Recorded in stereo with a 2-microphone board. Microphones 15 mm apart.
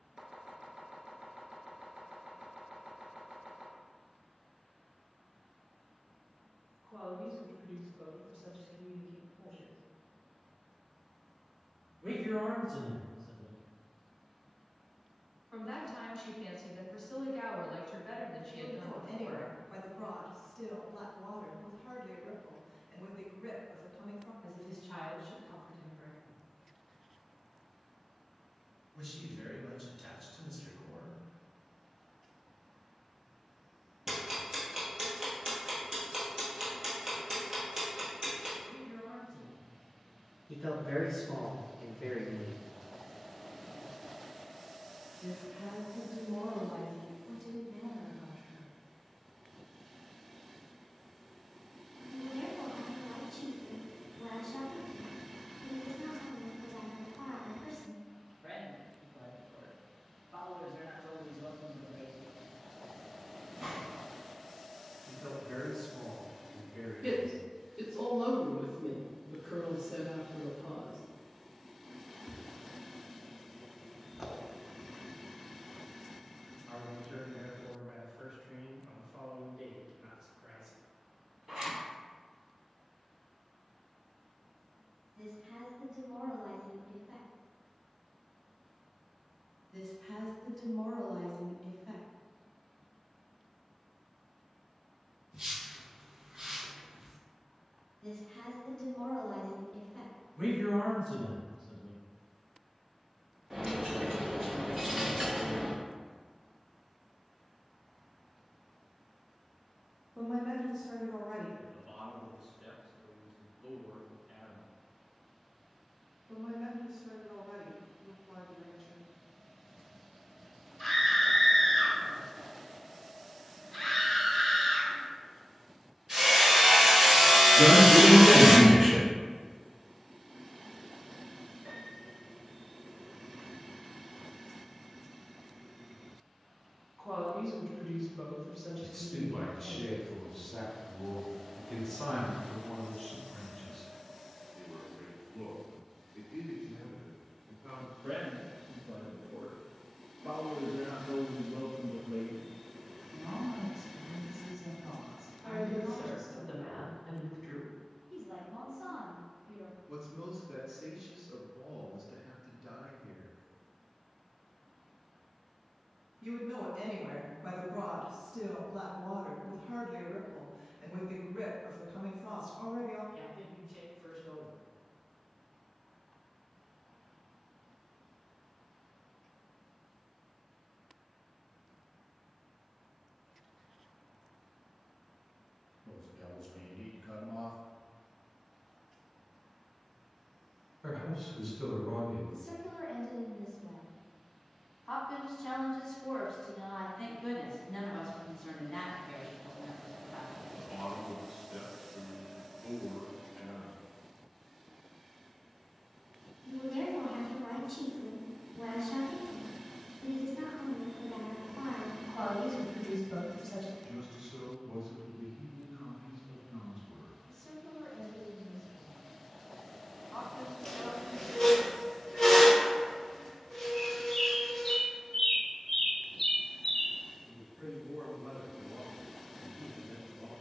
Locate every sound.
0.2 s chopping: 60° right (ahead or behind), 1.0 m
6.8 s a woman speaking: 20° right (ahead or behind), 1.8 m
12.0 s a man speaking: 25° right (ahead or behind), 1.8 m
15.5 s a woman speaking: 5° left (ahead or behind), 1.1 m
18.5 s a woman speaking: 20° left (ahead or behind), 1.3 m
24.4 s a woman speaking: 5° left (ahead or behind), 1.9 m
28.9 s a man speaking: 5° right (ahead or behind), 1.7 m
34.1 s ticking: 25° right (ahead or behind), 1.6 m
38.7 s a man speaking: 10° right (ahead or behind), 1.5 m
40.5 s a man speaking: 10° left (ahead or behind), 1.8 m
45.2 s a woman speaking: 45° right (ahead or behind), 1.8 m
47.3 s a woman speaking: centre (ahead or behind), 1.5 m
52.1 s a woman speaking: 5° left (ahead or behind), 1.2 m
58.4 s a man speaking: 15° right (ahead or behind), 1.6 m
63.6 s a gunshot: 15° right (ahead or behind), 1.6 m
65.1 s a man speaking: 15° left (ahead or behind), 1.3 m
67.0 s a woman speaking: 10° right (ahead or behind), 1.8 m
72.3 s a thud: 20° right (ahead or behind), 0.5 m
76.7 s a man speaking: 40° right (ahead or behind), 1.8 m
81.5 s a zipper: 30° right (ahead or behind), 0.8 m
85.2 s a woman speaking: 30° right (ahead or behind), 1.1 m
89.7 s a woman speaking: centre (ahead or behind), 1.3 m
95.3 s a whoosh: 35° right (ahead or behind), 1.1 m
98.0 s a woman speaking: 20° left (ahead or behind), 1.4 m
100.4 s a man speaking: 20° right (ahead or behind), 1.2 m
103.5 s a dropped coin: 20° right (ahead or behind), 1.0 m
110.2 s a woman speaking: 20° right (ahead or behind), 1.0 m
111.6 s a man speaking: 55° right (ahead or behind), 1.6 m
116.3 s a woman speaking: 20° right (ahead or behind), 1.4 m
120.8 s a scream: 15° left (ahead or behind), 1.1 m
126.1 s hammering: 30° right (ahead or behind), 1.8 m
127.6 s a man speaking: 15° right (ahead or behind), 1.4 m
131.7 s a piano: 50° right (ahead or behind), 1.5 m
137.0 s a woman speaking: centre (ahead or behind), 1.8 m
138.8 s a man speaking: 10° left (ahead or behind), 1.0 m
144.5 s a man speaking: 30° right (ahead or behind), 1.9 m
148.0 s a man speaking: 55° right (ahead or behind), 1.8 m
153.1 s a woman speaking: 25° right (ahead or behind), 1.1 m
155.4 s a woman speaking: centre (ahead or behind), 1.8 m
158.1 s a woman speaking: 45° right (ahead or behind), 2.0 m
159.9 s a man speaking: 25° right (ahead or behind), 1.3 m
166.2 s a woman speaking: 50° right (ahead or behind), 2.0 m
173.1 s a man speaking: 20° right (ahead or behind), 1.7 m
185.8 s a man speaking: 25° left (ahead or behind), 1.3 m
190.8 s a man speaking: centre (ahead or behind), 1.7 m
192.3 s a woman speaking: 30° left (ahead or behind), 1.1 m
197.0 s a woman speaking: 25° left (ahead or behind), 1.4 m
200.4 s a man speaking: 30° right (ahead or behind), 1.8 m
206.4 s a woman speaking: 5° left (ahead or behind), 1.1 m
212.0 s a woman speaking: 15° left (ahead or behind), 1.3 m
213.8 s a man speaking: 40° right (ahead or behind), 1.3 m
217.3 s a woman speaking: 20° left (ahead or behind), 1.0 m
220.7 s a squeak: 25° left (ahead or behind), 1.1 m
223.7 s a bird: 40° left (ahead or behind), 1.2 m
227.2 s a man speaking: 30° right (ahead or behind), 1.9 m